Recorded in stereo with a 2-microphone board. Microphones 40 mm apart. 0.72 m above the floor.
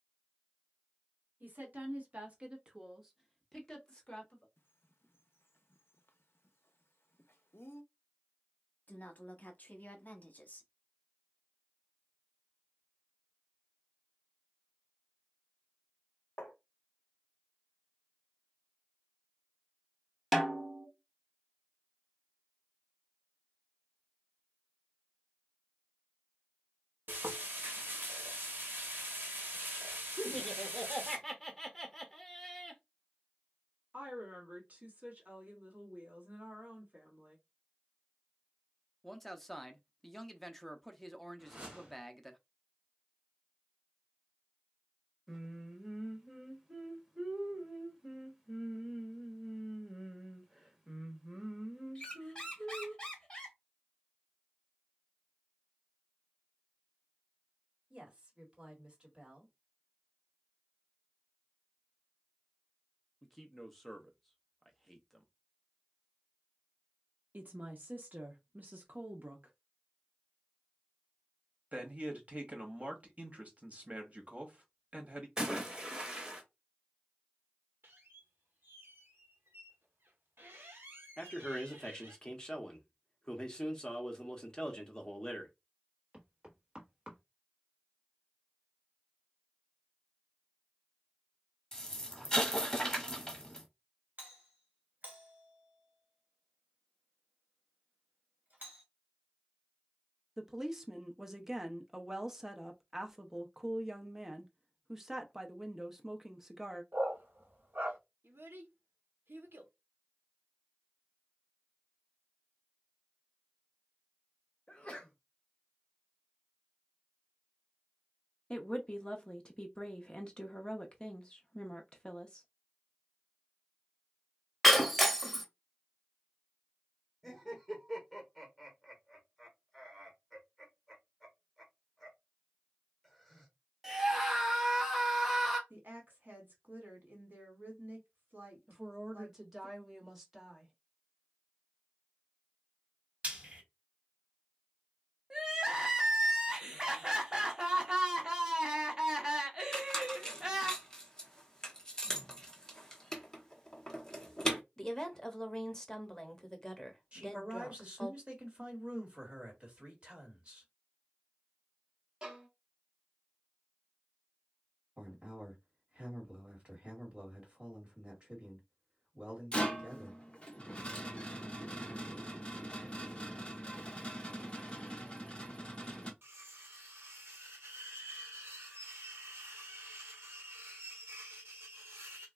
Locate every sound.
1.4 s a woman speaking: 50° right (ahead or behind), 1.3 m; by 4.5 s 30° left (ahead or behind), 1.3 m
4.6 s a bird: 70° left (ahead or behind), 0.5 m
8.9 s a woman speaking: 45° left (ahead or behind), 0.8 m
16.4 s tapping: 60° left (ahead or behind), 0.9 m
20.3 s a snare drum: centre (ahead or behind), 0.9 m
27.1 s frying: 60° right (ahead or behind), 0.9 m
30.2 s laughter: 10° left (ahead or behind), 0.7 m
33.9 s a woman speaking: 40° right (ahead or behind), 1.6 m
39.0 s a man speaking: 5° left (ahead or behind), 0.5 m
41.4 s a whoosh: 30° right (ahead or behind), 1.6 m
45.3 s singing: 10° right (ahead or behind), 0.8 m
52.0 s a squeak: 20° left (ahead or behind), 1.1 m
57.9 s a woman speaking: 25° right (ahead or behind), 1.6 m
63.2 s a man speaking: centre (ahead or behind), 0.5 m
67.3 s a woman speaking: 45° right (ahead or behind), 0.7 m
71.7 s a man speaking: 35° right (ahead or behind), 1.0 m
75.4 s a splash: 20° right (ahead or behind), 1.3 m
77.8 s a squeak: 75° right (ahead or behind), 1.1 m
81.2 s a man speaking: 20° left (ahead or behind), 0.9 m
86.1 s knocking: 25° right (ahead or behind), 1.1 m
91.7 s an explosion: 15° left (ahead or behind), 1.1 m
94.2 s a doorbell: 40° right (ahead or behind), 1.9 m
100.4 s a woman speaking: 10° right (ahead or behind), 0.5 m
106.9 s a dog barking: 65° right (ahead or behind), 0.9 m
108.2 s a child speaking: 75° right (ahead or behind), 0.9 m
114.7 s a sneeze: 25° left (ahead or behind), 0.7 m
118.5 s a woman speaking: 20° left (ahead or behind), 0.5 m
124.6 s breaking glass: centre (ahead or behind), 0.6 m
127.2 s laughter: 5° left (ahead or behind), 1.1 m
133.8 s a scream: 10° right (ahead or behind), 0.9 m
135.7 s a woman speaking: 50° right (ahead or behind), 1.6 m
138.7 s a woman speaking: 5° right (ahead or behind), 1.5 m
143.2 s frying: 30° right (ahead or behind), 1.6 m
145.3 s crying: 15° right (ahead or behind), 0.7 m
149.7 s a squeak: 15° left (ahead or behind), 0.8 m
154.8 s a woman speaking: 15° left (ahead or behind), 0.8 m
157.1 s a man speaking: 25° right (ahead or behind), 1.7 m
162.2 s a violin: 20° right (ahead or behind), 1.2 m
165.0 s a man speaking: 25° right (ahead or behind), 1.8 m
169.5 s a rattle: 25° left (ahead or behind), 0.7 m
176.2 s cutlery clinking: 85° right, 1.0 m